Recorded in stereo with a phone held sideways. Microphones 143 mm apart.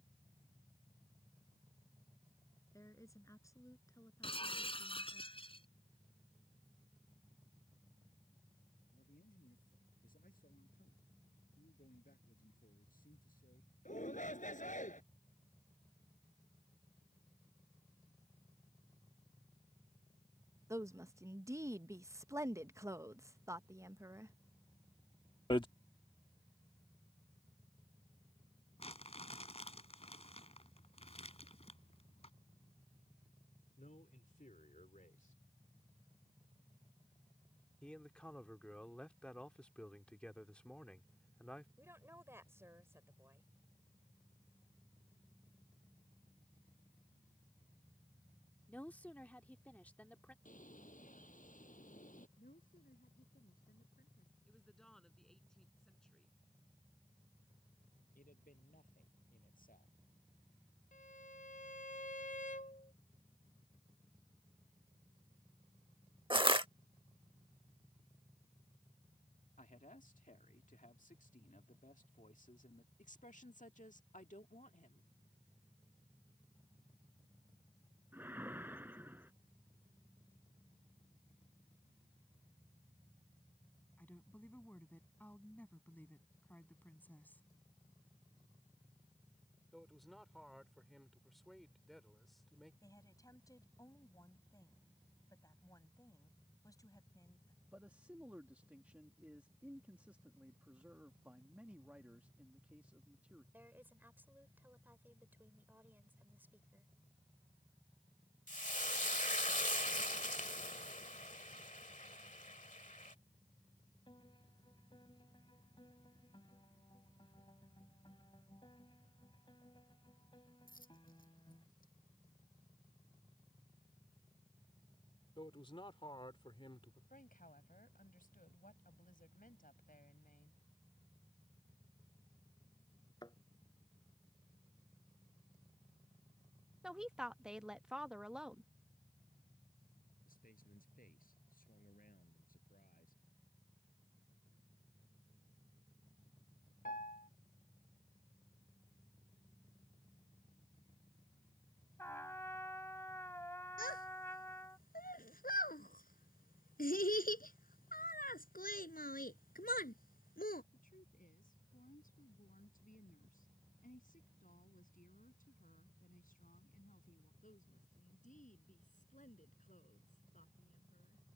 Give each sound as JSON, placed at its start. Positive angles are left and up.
{"t": 2.7, "sound": "a woman speaking", "side_deg": 20}
{"t": 4.2, "sound": "breaking glass", "side_deg": 40}
{"t": 8.9, "sound": "a man speaking", "side_deg": 80}
{"t": 13.8, "sound": "a shout", "side_deg": 60}
{"t": 20.7, "sound": "a woman speaking", "side_deg": -20}
{"t": 25.5, "sound": "hammering", "side_deg": 35}
{"t": 28.8, "sound": "crumpling", "side_deg": 45}
{"t": 33.8, "sound": "a man speaking", "side_deg": 65}
{"t": 37.8, "sound": "a man speaking", "side_deg": 5}
{"t": 41.8, "sound": "a woman speaking", "side_deg": -15}
{"t": 48.7, "sound": "a woman speaking", "side_deg": 10}
{"t": 50.5, "sound": "a bird", "side_deg": 65}
{"t": 52.4, "sound": "a woman speaking", "side_deg": 85}
{"t": 54.5, "sound": "a woman speaking", "side_deg": 5}
{"t": 58.1, "sound": "a man speaking", "side_deg": 75}
{"t": 60.9, "sound": "a violin", "side_deg": 60}
{"t": 66.3, "sound": "crushing", "side_deg": -35}
{"t": 69.6, "sound": "a man speaking", "side_deg": 65}
{"t": 73.0, "sound": "a woman speaking", "side_deg": 60}
{"t": 78.1, "sound": "a whoosh", "side_deg": -15}
{"t": 84.0, "sound": "a woman speaking", "side_deg": 10}
{"t": 89.7, "sound": "a man speaking", "side_deg": 0}
{"t": 92.8, "sound": "a woman speaking", "side_deg": 25}
{"t": 97.7, "sound": "a man speaking", "side_deg": -10}
{"t": 103.5, "sound": "a woman speaking", "side_deg": -15}
{"t": 108.5, "sound": "frying", "side_deg": 60}
{"t": 114.1, "sound": "a piano", "side_deg": 35}
{"t": 120.7, "sound": "a dropped coin", "side_deg": 75}
{"t": 125.4, "sound": "a man speaking", "side_deg": 35}
{"t": 127.1, "sound": "a woman speaking", "side_deg": 75}
{"t": 133.2, "sound": "a thud", "side_deg": 30}
{"t": 136.8, "sound": "a woman speaking", "side_deg": -5}
{"t": 140.2, "sound": "a man speaking", "side_deg": 80}
{"t": 146.8, "sound": "a piano", "side_deg": 70}
{"t": 152.0, "sound": "a trumpet", "side_deg": 15}
{"t": 153.8, "sound": "a child speaking", "side_deg": 85}
{"t": 160.7, "sound": "a woman speaking", "side_deg": 70}
{"t": 167.4, "sound": "a woman speaking", "side_deg": 65}